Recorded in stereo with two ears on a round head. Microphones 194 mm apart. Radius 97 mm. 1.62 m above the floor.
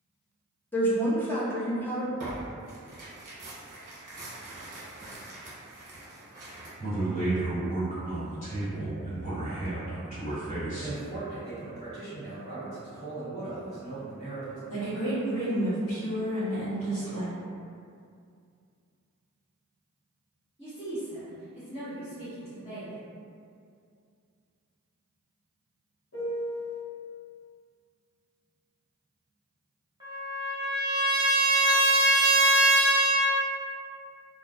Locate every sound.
0.7 s a woman speaking: 10° left (ahead or behind), 0.6 m
2.2 s tearing paper: 35° right (ahead or behind), 0.8 m
6.8 s a man speaking: 40° left (ahead or behind), 1.4 m
10.7 s a man speaking: 35° left (ahead or behind), 1.5 m
14.7 s a woman speaking: 70° left (ahead or behind), 1.1 m
20.6 s a woman speaking: 30° left (ahead or behind), 1.4 m
26.1 s a piano: 60° left (ahead or behind), 1.0 m
30.0 s a trumpet: 20° right (ahead or behind), 0.9 m